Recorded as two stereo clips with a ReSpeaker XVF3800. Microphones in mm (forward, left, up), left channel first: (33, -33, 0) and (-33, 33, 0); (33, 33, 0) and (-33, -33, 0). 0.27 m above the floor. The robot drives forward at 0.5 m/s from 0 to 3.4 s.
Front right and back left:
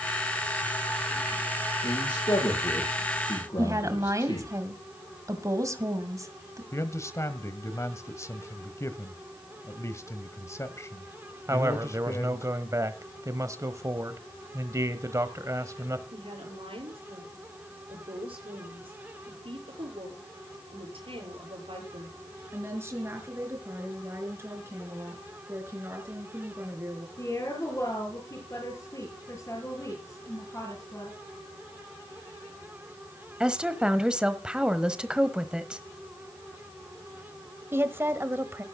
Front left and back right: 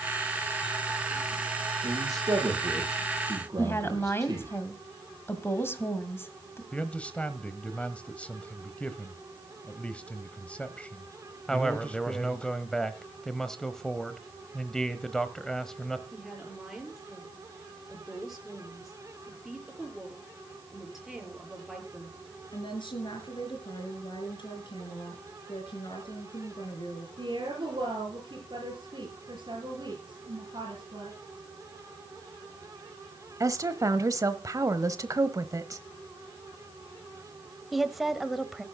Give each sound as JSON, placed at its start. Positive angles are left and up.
{"t": 1.8, "sound": "a man speaking", "azimuth_deg": -80, "distance_m": 7.5}
{"t": 3.6, "sound": "a woman speaking", "azimuth_deg": 100, "distance_m": 2.0}
{"t": 6.7, "sound": "a man speaking", "azimuth_deg": -20, "distance_m": 1.2}
{"t": 11.5, "sound": "a man speaking", "azimuth_deg": 125, "distance_m": 1.0}
{"t": 16.1, "sound": "a woman speaking", "azimuth_deg": 140, "distance_m": 6.5}
{"t": 22.5, "sound": "a woman speaking", "azimuth_deg": 75, "distance_m": 4.5}
{"t": 27.2, "sound": "a woman speaking", "azimuth_deg": -100, "distance_m": 5.5}
{"t": 33.4, "sound": "a woman speaking", "azimuth_deg": -150, "distance_m": 1.1}
{"t": 37.7, "sound": "a woman speaking", "azimuth_deg": 140, "distance_m": 1.1}